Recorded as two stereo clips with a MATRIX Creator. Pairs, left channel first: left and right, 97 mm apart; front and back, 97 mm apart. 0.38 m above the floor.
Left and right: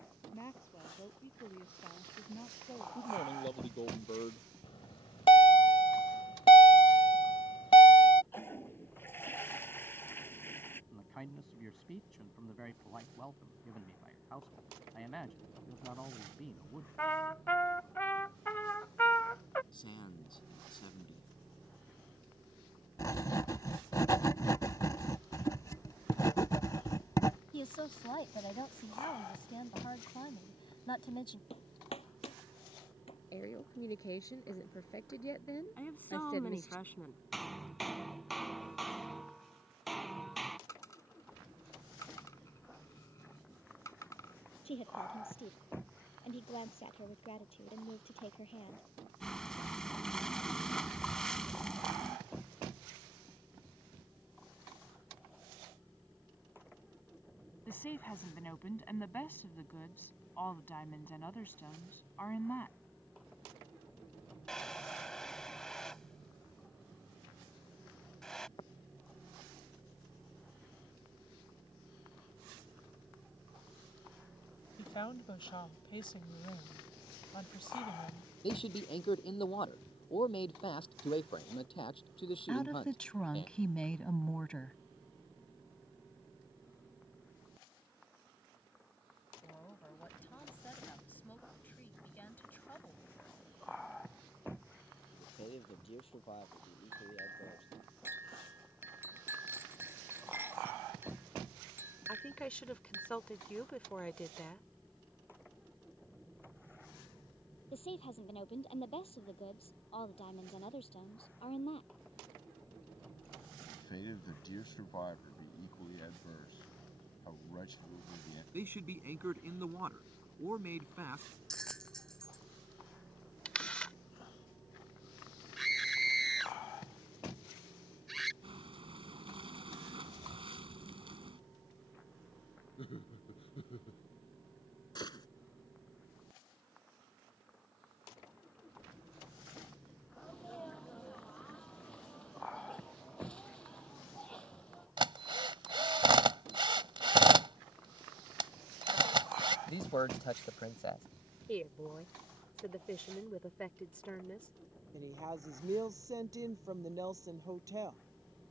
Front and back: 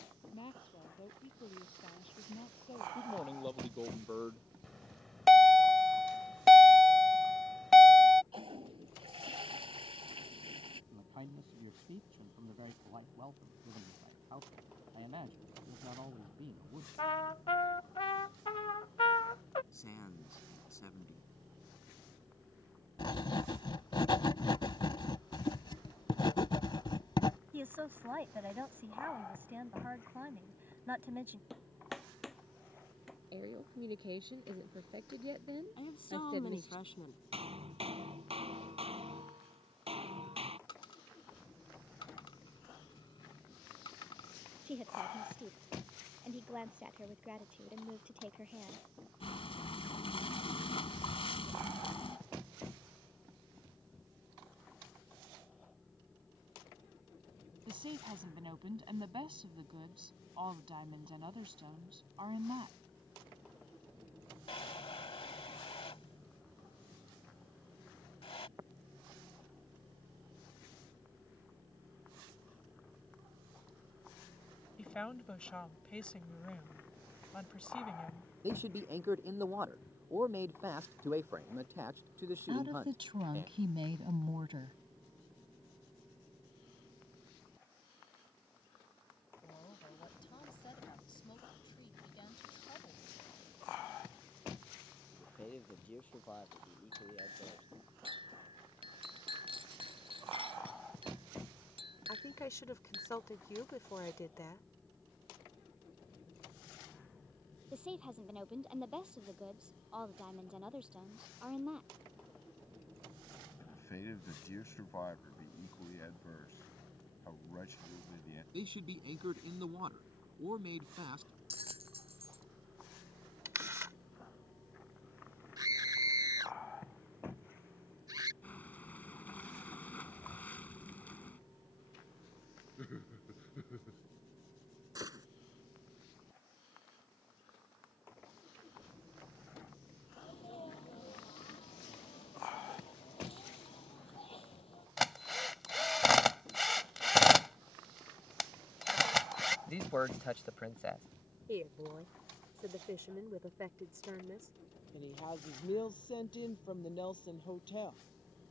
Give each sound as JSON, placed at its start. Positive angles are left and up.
{"t": 0.3, "sound": "a woman speaking", "azimuth_deg": 30}
{"t": 3.0, "sound": "a man speaking", "azimuth_deg": 90}
{"t": 4.6, "sound": "a bell", "azimuth_deg": 90}
{"t": 8.3, "sound": "a toilet flushing", "azimuth_deg": 155}
{"t": 10.9, "sound": "a man speaking", "azimuth_deg": 175}
{"t": 17.0, "sound": "a trumpet", "azimuth_deg": 20}
{"t": 19.7, "sound": "a man speaking", "azimuth_deg": 55}
{"t": 23.0, "sound": "writing", "azimuth_deg": 35}
{"t": 27.5, "sound": "a woman speaking", "azimuth_deg": 115}
{"t": 31.5, "sound": "hammering", "azimuth_deg": 90}
{"t": 33.3, "sound": "a woman speaking", "azimuth_deg": 140}
{"t": 35.8, "sound": "a woman speaking", "azimuth_deg": 20}
{"t": 37.3, "sound": "hammering", "azimuth_deg": 180}
{"t": 40.7, "sound": "a dropped coin", "azimuth_deg": 35}
{"t": 44.6, "sound": "a woman speaking", "azimuth_deg": 100}
{"t": 49.2, "sound": "breathing", "azimuth_deg": 5}
{"t": 57.7, "sound": "a woman speaking", "azimuth_deg": 160}
{"t": 64.5, "sound": "a drawer", "azimuth_deg": 5}
{"t": 68.6, "sound": "tapping", "azimuth_deg": 125}
{"t": 74.8, "sound": "a woman speaking", "azimuth_deg": 75}
{"t": 78.4, "sound": "a man speaking", "azimuth_deg": 115}
{"t": 82.5, "sound": "a woman speaking", "azimuth_deg": 170}
{"t": 89.4, "sound": "a woman speaking", "azimuth_deg": 20}
{"t": 95.1, "sound": "a man speaking", "azimuth_deg": 75}
{"t": 96.9, "sound": "a clink", "azimuth_deg": -155}
{"t": 102.1, "sound": "a woman speaking", "azimuth_deg": 20}
{"t": 107.7, "sound": "a woman speaking", "azimuth_deg": 100}
{"t": 113.6, "sound": "a man speaking", "azimuth_deg": 55}
{"t": 118.5, "sound": "a man speaking", "azimuth_deg": -155}
{"t": 121.5, "sound": "a bell", "azimuth_deg": 170}
{"t": 123.5, "sound": "a camera shutter", "azimuth_deg": 155}
{"t": 125.6, "sound": "a scream", "azimuth_deg": 180}
{"t": 128.4, "sound": "breathing", "azimuth_deg": -70}
{"t": 132.8, "sound": "laughter", "azimuth_deg": 75}
{"t": 134.9, "sound": "a gunshot", "azimuth_deg": 130}
{"t": 140.2, "sound": "a sneeze", "azimuth_deg": 10}
{"t": 145.0, "sound": "a drill", "azimuth_deg": -90}
{"t": 149.7, "sound": "a man speaking", "azimuth_deg": 75}
{"t": 151.5, "sound": "a woman speaking", "azimuth_deg": 155}
{"t": 154.9, "sound": "a woman speaking", "azimuth_deg": -35}